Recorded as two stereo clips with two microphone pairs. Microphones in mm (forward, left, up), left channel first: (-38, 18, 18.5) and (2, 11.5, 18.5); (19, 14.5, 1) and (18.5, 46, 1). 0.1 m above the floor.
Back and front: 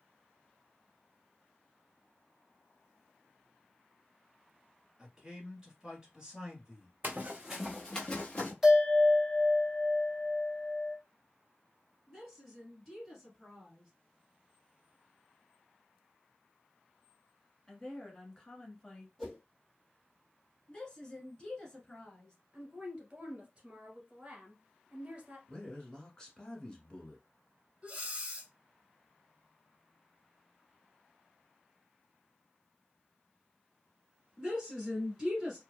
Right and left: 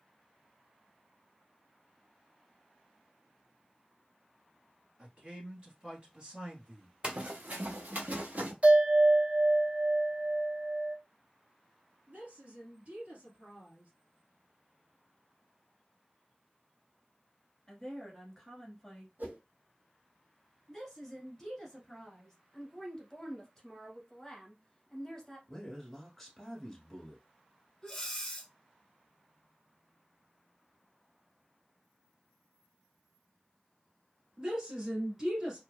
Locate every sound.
5.0 s a man speaking: 60° left, 1.4 m
7.0 s running footsteps: 35° left, 0.6 m; by 8.5 s 120° left, 1.2 m
8.6 s a bell: 80° left, 1.8 m
12.1 s a woman speaking: 85° left, 2 m
17.7 s a woman speaking: 145° right, 1.1 m
19.2 s a whoosh: 90° left, 1.5 m
20.7 s a woman speaking: 155° right, 1.4 m
22.5 s a woman speaking: 40° right, 1.2 m
25.5 s a man speaking: 165° right, 1.1 m
27.8 s breathing: 25° right, 1.1 m
34.4 s a woman speaking: 80° left, 1.5 m